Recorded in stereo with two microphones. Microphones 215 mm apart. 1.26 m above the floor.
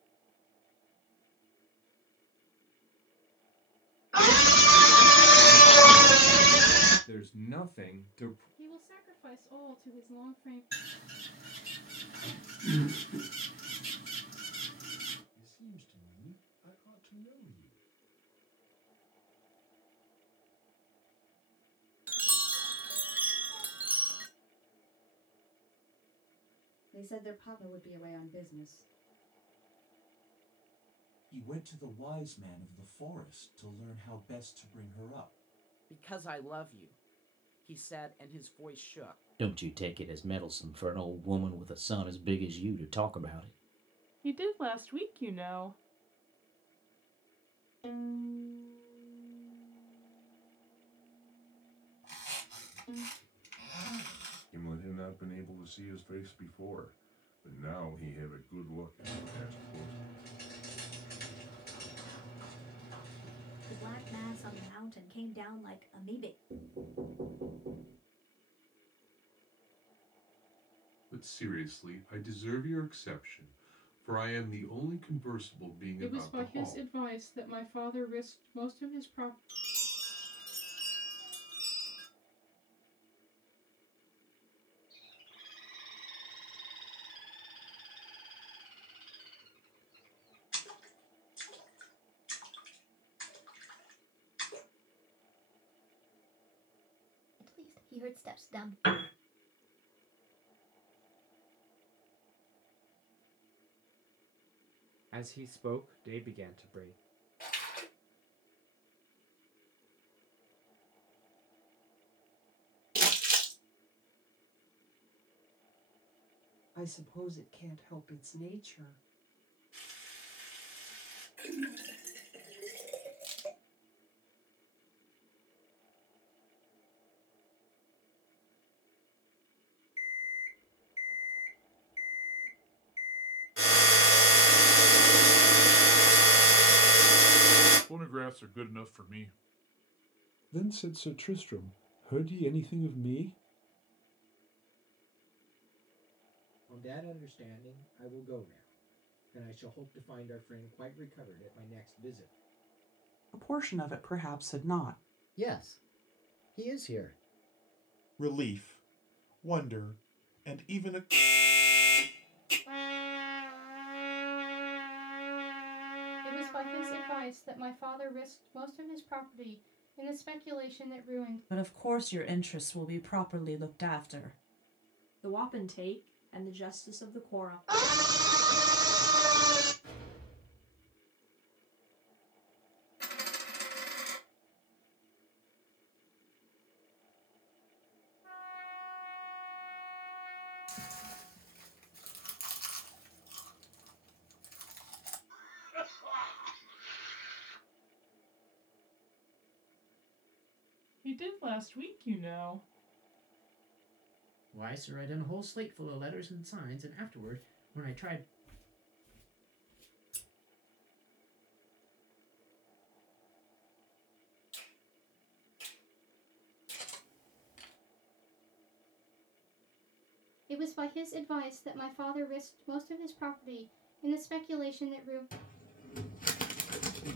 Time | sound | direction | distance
4.1 | a scream | 80° left | 2 m
7.1 | a man speaking | 50° left (ahead or behind) | 0.8 m
8.6 | a woman speaking | 80° left | 1.9 m
10.7 | a bird | 85° left | 3 m
15.3 | a man speaking | 75° left (ahead or behind) | 2.5 m
22.1 | a chime | 5° right (ahead or behind) | 0.5 m
26.9 | a woman speaking | 65° left (ahead or behind) | 1.4 m
31.3 | a man speaking | 90° left | 1.8 m
35.9 | a woman speaking | 5° left (ahead or behind) | 0.5 m
39.4 | a man speaking | 25° right (ahead or behind) | 0.5 m
44.2 | a woman speaking | 10° right (ahead or behind) | 0.5 m
47.8 | a violin | 30° left (ahead or behind) | 1.4 m
52.0 | a squeak | 60° left (ahead or behind) | 3 m
54.5 | a man speaking | 85° left | 1.9 m
59.0 | a squeak | 45° left (ahead or behind) | 1.6 m
63.7 | a woman speaking | 70° left (ahead or behind) | 1.4 m
66.5 | knocking | 50° right (ahead or behind) | 0.8 m
71.1 | a man speaking | 75° left (ahead or behind) | 2 m
76.0 | a woman speaking | 60° left (ahead or behind) | 2.5 m
79.5 | a chime | 65° left (ahead or behind) | 2.5 m
84.9 | a bird | 65° left (ahead or behind) | 1.7 m
90.5 | a splash | 65° left (ahead or behind) | 1.9 m
97.4 | a woman speaking | 15° right (ahead or behind) | 0.7 m
98.8 | a piano | 60° left (ahead or behind) | 1.8 m
105.1 | a man speaking | 65° right (ahead or behind) | 0.5 m
107.4 | a splash | 40° left (ahead or behind) | 1.1 m
113.0 | crumpling | 45° right (ahead or behind) | 1.2 m
116.8 | a woman speaking | 65° left (ahead or behind) | 1.9 m
119.7 | frying | 80° left | 2.5 m
121.4 | a splash | 10° right (ahead or behind) | 1.0 m
123.2 | a crack | 25° right (ahead or behind) | 0.9 m
130.0 | an alarm clock | 30° left (ahead or behind) | 0.6 m
133.6 | a drill | 70° left (ahead or behind) | 1.6 m
137.9 | a man speaking | centre (ahead or behind) | 0.6 m
140.5 | a man speaking | 25° left (ahead or behind) | 0.5 m
146.7 | a man speaking | 75° left (ahead or behind) | 2.0 m
153.3 | a woman speaking | 15° left (ahead or behind) | 0.8 m
155.4 | a man speaking | 40° left (ahead or behind) | 0.8 m
158.2 | a man speaking | 35° left (ahead or behind) | 0.6 m
161.1 | an alarm | 80° left | 2.5 m
162.7 | a trumpet | 30° left (ahead or behind) | 1.2 m
166.2 | a woman speaking | 20° right (ahead or behind) | 0.8 m
171.5 | a woman speaking | 50° left (ahead or behind) | 0.8 m
175.2 | a woman speaking | 75° left (ahead or behind) | 1.4 m
177.7 | a scream | 20° right (ahead or behind) | 0.7 m
179.8 | an explosion | 90° left | 2.5 m
183.0 | a dropped coin | 50° left (ahead or behind) | 0.8 m
188.2 | a trumpet | 75° left (ahead or behind) | 3 m
190.7 | chewing | 45° left (ahead or behind) | 0.8 m
195.3 | a cough | 60° left (ahead or behind) | 3 m
201.0 | a woman speaking | 40° right (ahead or behind) | 1.1 m
204.5 | a man speaking | 50° right (ahead or behind) | 1.3 m
207.2 | footsteps | 15° left (ahead or behind) | 1.6 m
210.1 | scissors | 75° left (ahead or behind) | 3 m
214.5 | a finger snap | 80° left | 2.5 m
216.7 | cutlery clinking | 35° left (ahead or behind) | 0.9 m
220.5 | a woman speaking | 55° right (ahead or behind) | 1.1 m
225.3 | a cupboard door | 40° left (ahead or behind) | 0.6 m